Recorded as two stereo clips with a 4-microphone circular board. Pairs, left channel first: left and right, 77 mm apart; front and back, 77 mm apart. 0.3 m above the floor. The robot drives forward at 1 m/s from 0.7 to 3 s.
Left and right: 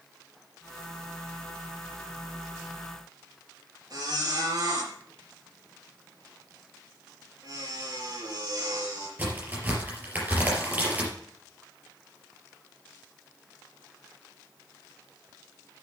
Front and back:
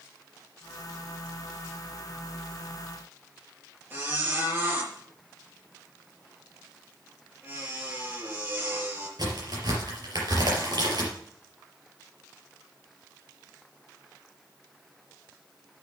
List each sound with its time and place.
3.9 s a squeak: 125° right, 4.5 m
9.2 s a crack: 155° right, 4 m